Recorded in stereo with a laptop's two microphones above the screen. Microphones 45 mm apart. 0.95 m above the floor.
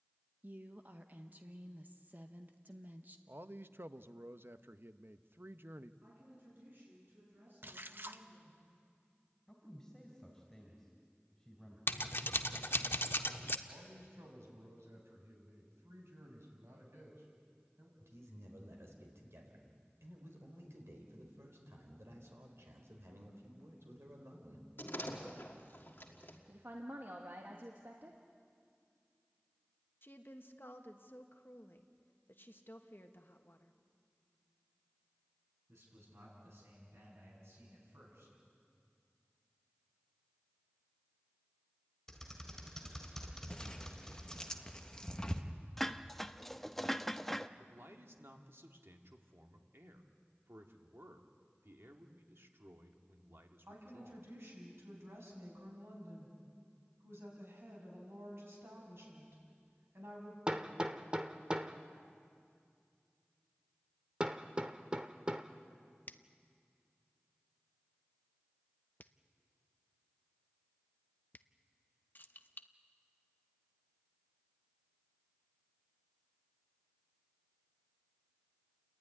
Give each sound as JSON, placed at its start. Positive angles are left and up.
{"t": 0.4, "sound": "a woman speaking", "side_deg": -45, "distance_m": 0.9}
{"t": 3.3, "sound": "a man speaking", "side_deg": -60, "distance_m": 0.6}
{"t": 6.0, "sound": "a woman speaking", "side_deg": -50, "distance_m": 10.0}
{"t": 7.6, "sound": "a splash", "side_deg": -50, "distance_m": 0.9}
{"t": 9.5, "sound": "a man speaking", "side_deg": 5, "distance_m": 4.0}
{"t": 11.9, "sound": "scissors", "side_deg": 60, "distance_m": 1.0}
{"t": 13.7, "sound": "a man speaking", "side_deg": -80, "distance_m": 6.0}
{"t": 18.0, "sound": "a man speaking", "side_deg": -85, "distance_m": 4.0}
{"t": 24.8, "sound": "a door slam", "side_deg": 50, "distance_m": 1.7}
{"t": 26.5, "sound": "a woman speaking", "side_deg": -55, "distance_m": 1.6}
{"t": 30.0, "sound": "a woman speaking", "side_deg": 55, "distance_m": 1.4}
{"t": 35.7, "sound": "a man speaking", "side_deg": -80, "distance_m": 7.0}
{"t": 42.1, "sound": "typing on a keyboard", "side_deg": 10, "distance_m": 4.0}
{"t": 43.5, "sound": "tearing paper", "side_deg": 15, "distance_m": 0.9}
{"t": 45.8, "sound": "dishes clattering", "side_deg": 5, "distance_m": 0.7}
{"t": 47.6, "sound": "a man speaking", "side_deg": -70, "distance_m": 1.7}
{"t": 53.7, "sound": "a woman speaking", "side_deg": -75, "distance_m": 6.5}
{"t": 60.5, "sound": "hammering", "side_deg": -25, "distance_m": 0.8}
{"t": 66.1, "sound": "a finger snap", "side_deg": 45, "distance_m": 0.6}
{"t": 72.2, "sound": "keys jangling", "side_deg": 45, "distance_m": 0.6}